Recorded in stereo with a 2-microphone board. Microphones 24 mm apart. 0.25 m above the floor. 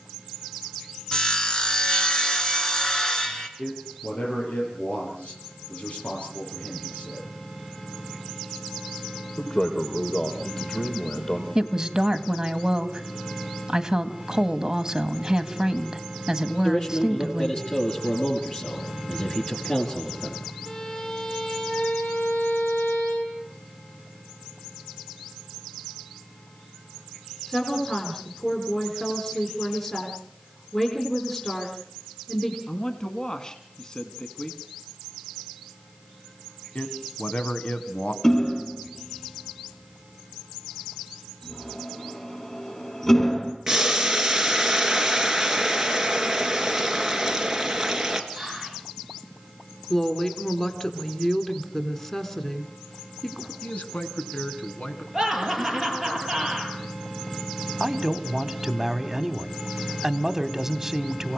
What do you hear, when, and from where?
1.1 s sawing: 30° left (ahead or behind), 2 m
3.6 s a man speaking: 55° left (ahead or behind), 7.5 m
9.4 s a man speaking: 30° left (ahead or behind), 6 m
11.6 s a woman speaking: 20° right (ahead or behind), 1.4 m
16.6 s a man speaking: 40° left (ahead or behind), 5.5 m
20.7 s a violin: 50° left (ahead or behind), 5 m
27.5 s a woman speaking: 25° left (ahead or behind), 3.5 m
32.7 s a man speaking: 25° left (ahead or behind), 2 m
36.8 s a man speaking: 55° left (ahead or behind), 1.6 m
38.2 s hammering: 15° left (ahead or behind), 4.5 m
43.7 s boiling: 10° right (ahead or behind), 2.5 m
48.3 s whispering: 5° left (ahead or behind), 6 m
49.9 s a woman speaking: 20° left (ahead or behind), 3 m
53.6 s a man speaking: 60° left (ahead or behind), 3 m
55.1 s laughter: centre (ahead or behind), 7 m
57.8 s a man speaking: 20° right (ahead or behind), 1.3 m